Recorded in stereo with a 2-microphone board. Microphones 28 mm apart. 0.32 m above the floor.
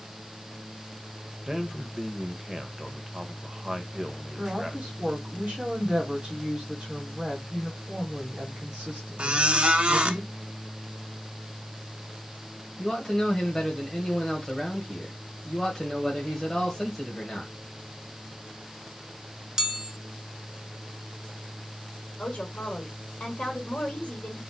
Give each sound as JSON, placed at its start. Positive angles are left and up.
{"t": 1.5, "sound": "a man speaking", "side_deg": -20, "distance_m": 0.9}
{"t": 4.4, "sound": "a woman speaking", "side_deg": -40, "distance_m": 2.5}
{"t": 9.2, "sound": "a squeak", "side_deg": -45, "distance_m": 0.9}
{"t": 12.8, "sound": "a man speaking", "side_deg": 5, "distance_m": 1.5}
{"t": 19.6, "sound": "a chime", "side_deg": -25, "distance_m": 0.9}
{"t": 22.2, "sound": "a woman speaking", "side_deg": 45, "distance_m": 2.5}